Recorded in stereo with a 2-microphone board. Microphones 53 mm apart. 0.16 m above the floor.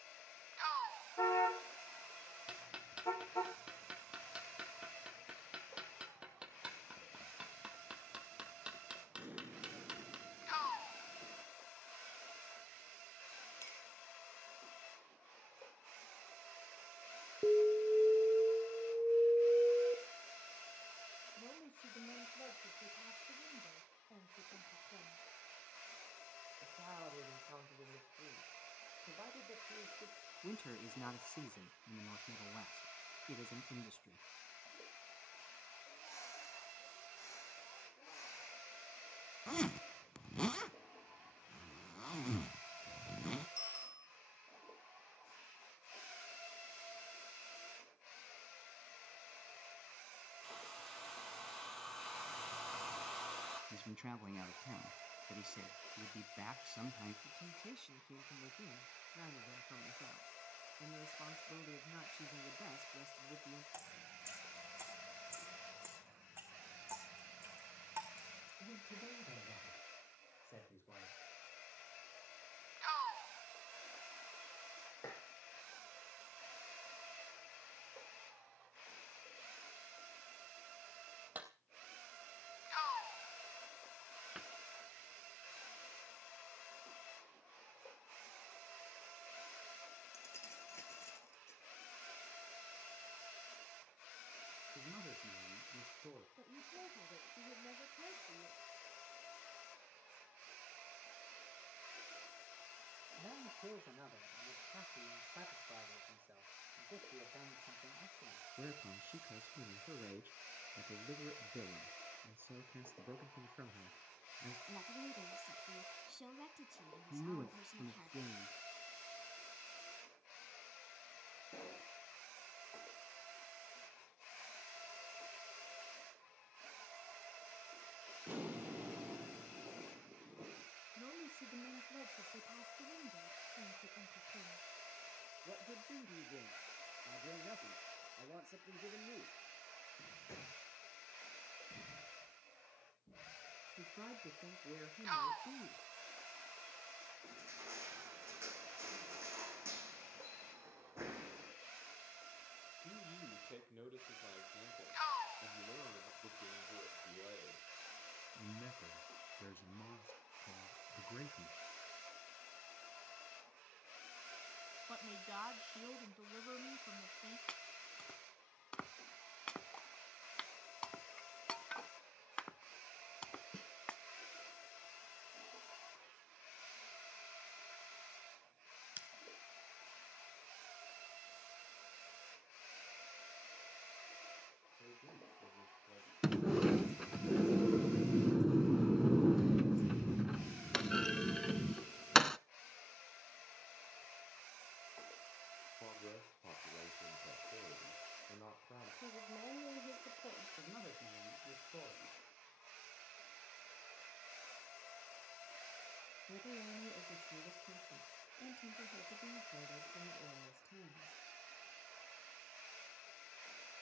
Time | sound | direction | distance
1.2 | a car horn | 80° left | 9 m
2.5 | ticking | 20° right (ahead or behind) | 3.5 m
9.2 | an explosion | 35° right (ahead or behind) | 2.5 m
13.6 | a clink | 60° left (ahead or behind) | 3 m
17.4 | an alarm | 20° right (ahead or behind) | 1.2 m
21.4 | a woman speaking | 30° left (ahead or behind) | 5 m
26.6 | a woman speaking | 45° right (ahead or behind) | 5.5 m
30.4 | a man speaking | 20° left (ahead or behind) | 1.2 m
35.9 | a bird | 75° left (ahead or behind) | 9 m
39.5 | a zipper | 15° left (ahead or behind) | 0.6 m
43.6 | a bicycle bell | 75° left (ahead or behind) | 4 m
50.4 | a hair dryer | 10° left (ahead or behind) | 6 m
53.7 | a man speaking | 15° right (ahead or behind) | 1.3 m
57.2 | a man speaking | 10° right (ahead or behind) | 1.3 m
63.7 | dripping | 50° right (ahead or behind) | 4 m
68.6 | a man speaking | 50° left (ahead or behind) | 6.5 m
75.0 | dishes clattering | 80° left | 6 m
81.3 | a clap | 30° right (ahead or behind) | 4 m
84.3 | a cupboard door | 10° right (ahead or behind) | 0.6 m
90.1 | keys jangling | 60° left (ahead or behind) | 2 m
94.8 | a man speaking | 15° right (ahead or behind) | 1.9 m
96.4 | a woman speaking | 25° right (ahead or behind) | 4 m
103.2 | a man speaking | 35° right (ahead or behind) | 7 m
108.6 | a man speaking | 45° right (ahead or behind) | 1.9 m
114.7 | a woman speaking | 10° right (ahead or behind) | 1.4 m
117.1 | a man speaking | 25° right (ahead or behind) | 1.4 m
121.5 | a pop | 65° left (ahead or behind) | 3.5 m
128.3 | an explosion | 35° right (ahead or behind) | 3 m
131.0 | a woman speaking | 45° right (ahead or behind) | 2.5 m
135.4 | a man speaking | 60° right (ahead or behind) | 2.5 m
140.0 | a drawer | 65° left (ahead or behind) | 1.2 m
141.7 | breathing | 85° left | 8.5 m
143.8 | a woman speaking | 15° right (ahead or behind) | 1.7 m
147.2 | crushing | 55° right (ahead or behind) | 2.5 m
152.8 | a man speaking | 30° right (ahead or behind) | 5 m
158.3 | a man speaking | 45° left (ahead or behind) | 1.5 m
164.9 | a woman speaking | 15° right (ahead or behind) | 1.1 m
167.5 | chopping | 20° left (ahead or behind) | 0.7 m
173.5 | a snare drum | 15° left (ahead or behind) | 1.0 m
179.0 | scissors | 35° right (ahead or behind) | 2 m
184.7 | a man speaking | 80° left | 9.5 m
186.2 | a sliding door | 10° right (ahead or behind) | 0.6 m
190.7 | a clunk | 10° left (ahead or behind) | 0.5 m
195.8 | a man speaking | 70° left (ahead or behind) | 4.5 m
199.0 | a woman speaking | 65° left (ahead or behind) | 5 m
200.6 | a man speaking | 30° left (ahead or behind) | 6 m
206.3 | a woman speaking | 60° left (ahead or behind) | 4 m